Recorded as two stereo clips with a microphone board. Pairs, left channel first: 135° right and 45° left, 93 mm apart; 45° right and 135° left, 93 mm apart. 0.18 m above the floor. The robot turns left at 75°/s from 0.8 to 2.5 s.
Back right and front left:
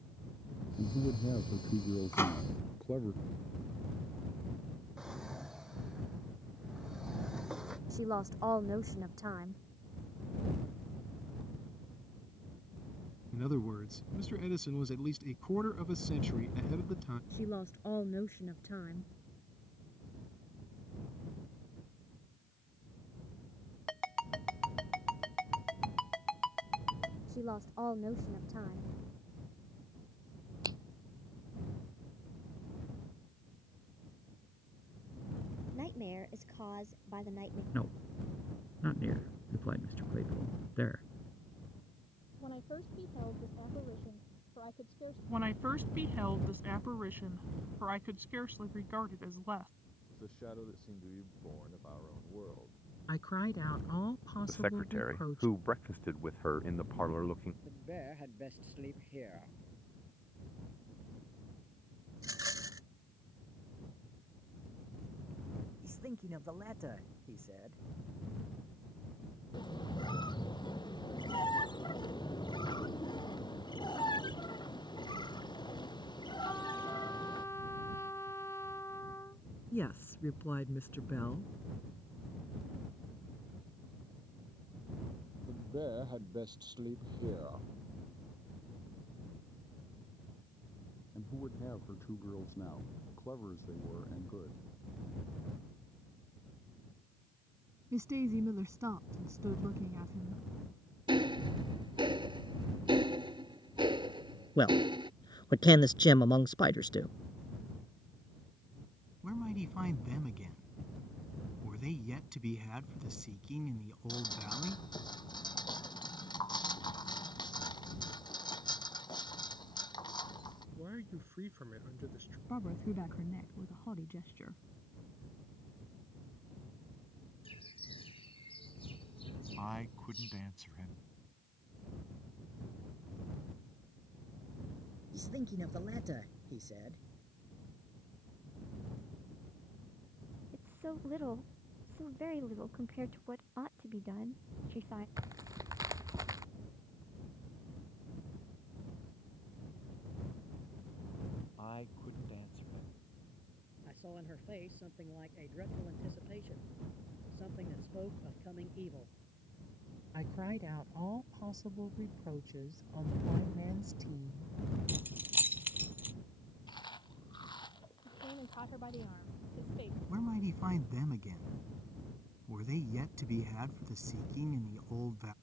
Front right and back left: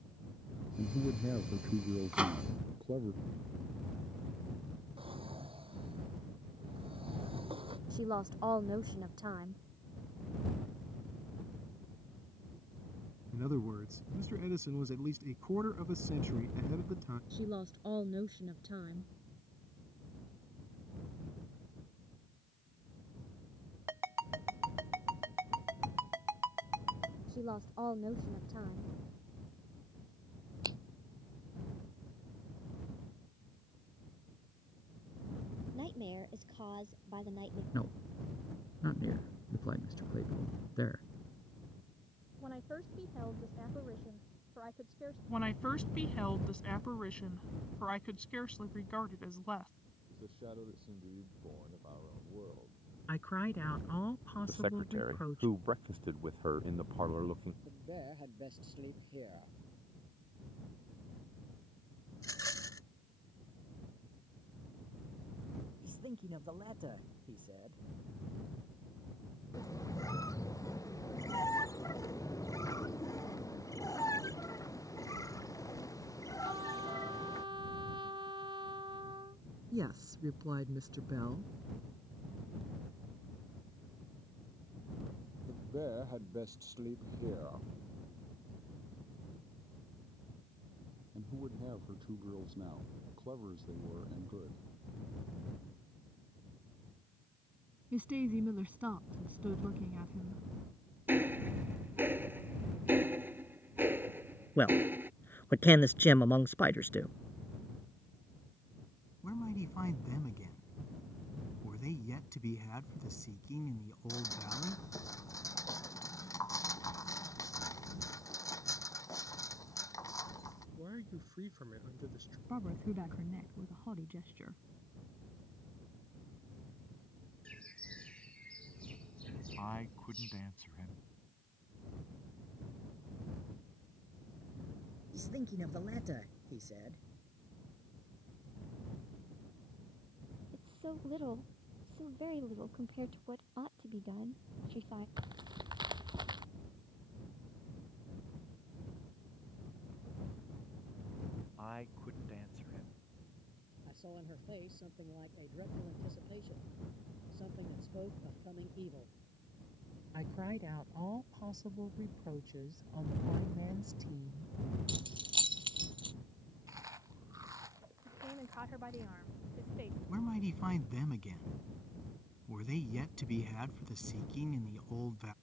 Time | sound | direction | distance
0.8 | a man speaking | 90° right | ?
2.1 | a microwave | 155° right | ?
5.0 | a drawer | 130° left | ?
7.9 | a woman speaking | 95° left | ?
13.3 | a man speaking | 145° left | ?
17.3 | a woman speaking | 165° left | ?
23.9 | a ringtone | 150° left | ?
27.3 | a woman speaking | 95° left | ?
30.6 | a finger snap | 90° left | ?
35.7 | a woman speaking | 105° left | ?
37.7 | a man speaking | 70° right | ?
42.4 | a woman speaking | 140° right | ?
45.3 | a woman speaking | 15° left | ?
50.1 | a man speaking | 145° left | ?
53.1 | a woman speaking | 105° right | ?
54.5 | a man speaking | 155° left | ?
57.6 | a man speaking | 115° left | ?
62.2 | a rattle | straight ahead | ?
65.8 | a man speaking | 110° left | ?
69.5 | a squeak | 100° right | ?
76.5 | a trumpet | 165° left | ?
79.7 | a woman speaking | 165° left | ?
85.5 | a man speaking | 85° left | ?
91.1 | a man speaking | 165° left | ?
97.9 | a woman speaking | 75° left | ?
101.1 | ticking | 70° left | ?
104.6 | a man speaking | 105° right | ?
109.2 | a man speaking | 35° right | ?
114.1 | dripping | 100° right | ?
120.8 | a man speaking | 100° left | ?
122.5 | a woman speaking | 175° right | ?
127.5 | a bird | 125° right | ?
129.6 | a man speaking | 40° right | ?
135.1 | a man speaking | 90° left | ?
140.5 | a woman speaking | 115° left | ?
145.2 | tearing paper | 95° left | ?
151.6 | a man speaking | 140° right | ?
153.8 | a man speaking | 115° left | ?
160.1 | a woman speaking | 90° left | ?
164.9 | keys jangling | 115° left | ?
166.7 | chewing | 170° right | ?
168.1 | a woman speaking | 160° right | ?
170.1 | a man speaking | 40° left | ?